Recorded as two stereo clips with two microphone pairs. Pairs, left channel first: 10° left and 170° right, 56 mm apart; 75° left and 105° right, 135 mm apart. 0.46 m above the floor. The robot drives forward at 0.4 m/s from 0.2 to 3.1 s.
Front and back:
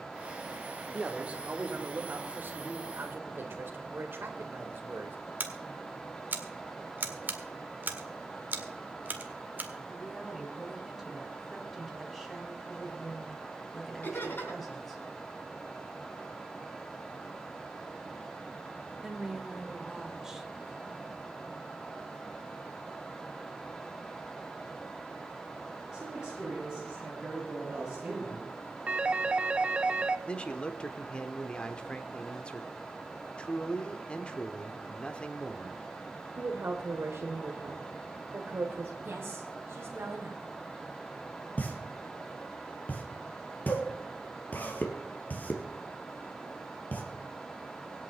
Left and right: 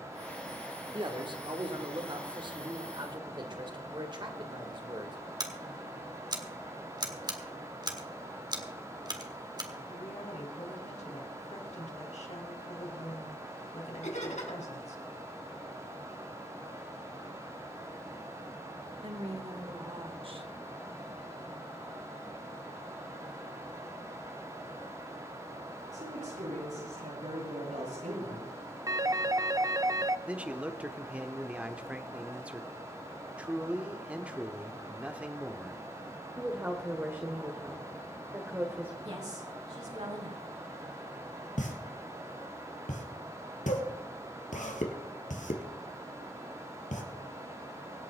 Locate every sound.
0.9 s a man speaking: 115° right, 1.5 m; by 5.2 s 145° right, 1.9 m
5.4 s scissors: 145° right, 1.6 m
9.9 s a woman speaking: 100° left, 3.5 m
14.0 s laughter: 50° left, 4.5 m
19.0 s a woman speaking: 90° right, 1.6 m
25.9 s a man speaking: 95° right, 9 m
28.9 s a phone ringing: 125° right, 0.5 m
30.3 s a man speaking: 35° right, 1.1 m
36.4 s a woman speaking: 175° right, 1.4 m
39.0 s a woman speaking: 130° right, 3.5 m
41.6 s a pop: 65° left, 2.5 m